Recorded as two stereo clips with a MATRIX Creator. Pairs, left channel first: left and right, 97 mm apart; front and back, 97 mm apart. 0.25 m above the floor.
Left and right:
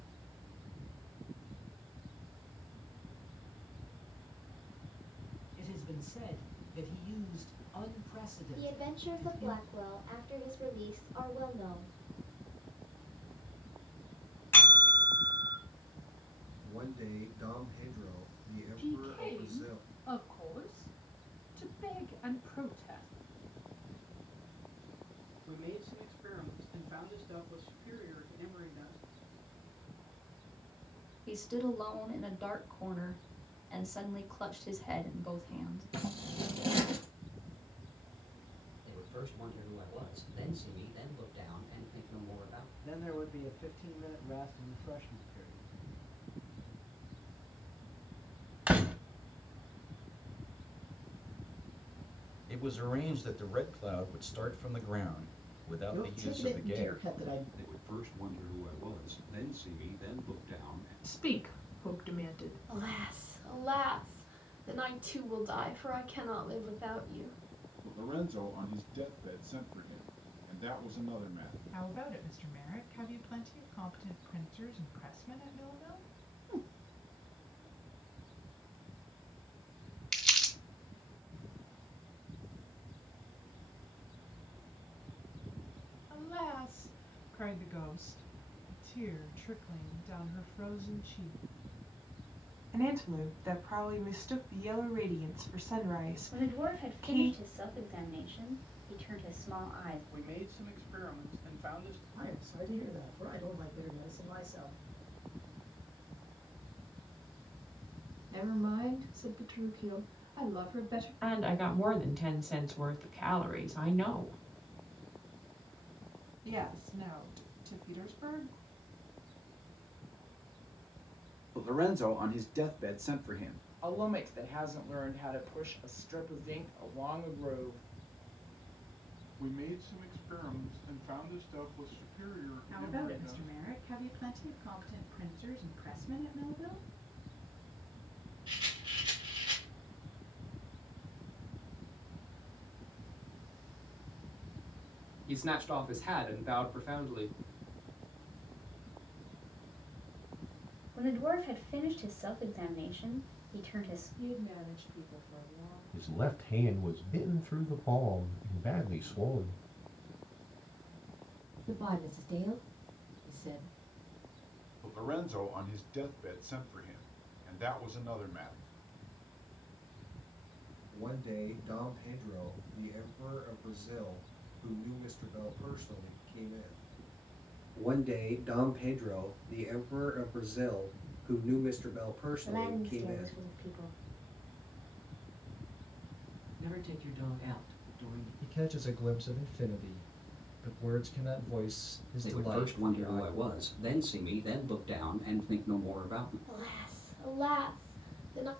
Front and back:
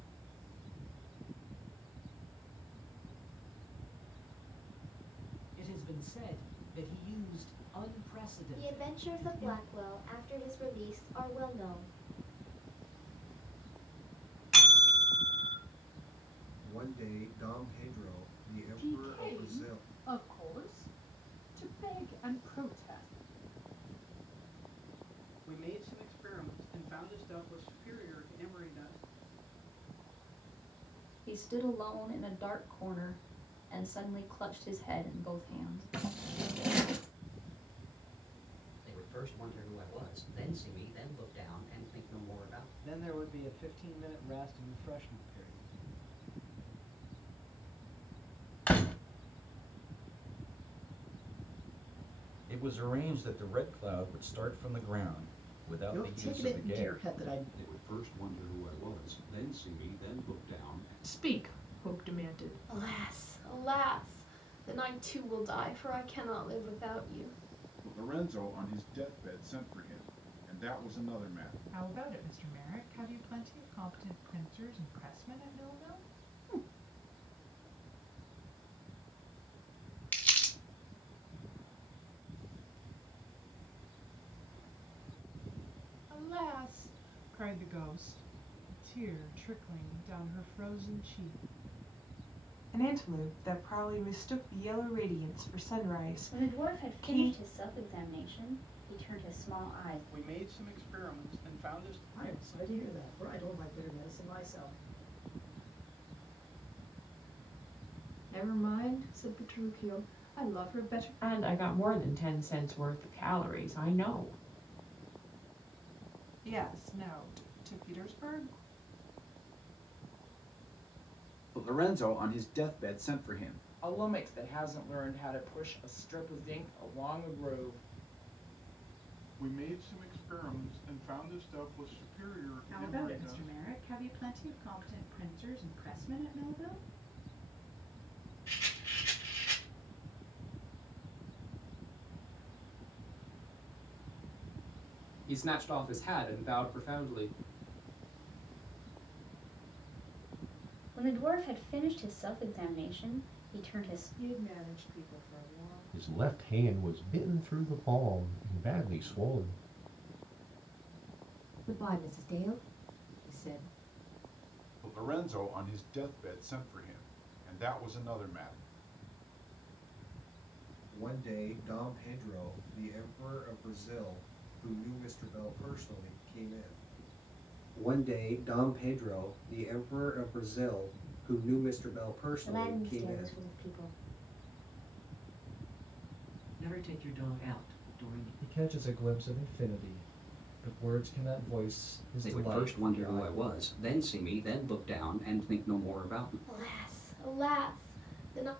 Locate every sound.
5.6 s a man speaking: 50° left, 1.4 m
8.6 s a woman speaking: 70° right, 2.5 m
14.5 s a bell: 85° left, 1.1 m
16.6 s a man speaking: 55° right, 2 m
18.8 s a woman speaking: 30° left, 1.1 m
25.5 s a man speaking: 80° right, 2.5 m
31.3 s a woman speaking: 5° left, 1.3 m
35.9 s scissors: 95° right, 2.5 m
38.8 s a man speaking: 80° right, 3 m
42.8 s a man speaking: 85° left, 1.0 m
48.7 s a door slam: 40° right, 0.6 m
52.5 s a man speaking: 170° left, 0.9 m
55.9 s a man speaking: 90° right, 2.5 m
57.5 s a man speaking: 35° right, 1.5 m
61.0 s a woman speaking: 80° left, 1.2 m
62.7 s a woman speaking: 60° right, 1.2 m
67.8 s a man speaking: 95° right, 2.5 m
71.7 s a woman speaking: 140° left, 1.5 m
76.5 s a cat meowing: 60° right, 2 m
80.1 s crumpling: 20° left, 1.3 m
86.1 s a woman speaking: 120° left, 1.2 m
92.7 s a woman speaking: 35° right, 1.9 m
96.3 s a woman speaking: 30° right, 1.9 m
100.1 s a man speaking: 100° right, 1.4 m
102.2 s a man speaking: 75° right, 2 m
108.3 s a woman speaking: 60° right, 2.5 m
111.2 s a woman speaking: 5° right, 1.4 m
116.5 s a woman speaking: 90° right, 1.6 m
121.5 s a man speaking: 50° right, 1.5 m
123.8 s a woman speaking: 50° right, 1.6 m
129.4 s a man speaking: 90° right, 1.9 m
132.7 s a woman speaking: 110° right, 1.6 m
138.5 s a rattle: 65° right, 2.5 m
145.3 s a man speaking: 25° right, 1.7 m
151.0 s a woman speaking: 100° right, 1.2 m
154.2 s a woman speaking: 80° right, 2 m
155.9 s a man speaking: 130° left, 1.0 m
161.7 s a woman speaking: 65° right, 3 m
164.8 s a man speaking: 125° right, 1.0 m
170.9 s a man speaking: 60° right, 3 m
177.8 s a man speaking: 35° right, 1.4 m
182.4 s a woman speaking: 35° right, 1.6 m
186.6 s a man speaking: 80° right, 3 m
188.4 s a man speaking: straight behind, 1.4 m
192.2 s a man speaking: 80° right, 2 m
196.5 s a woman speaking: 85° right, 3 m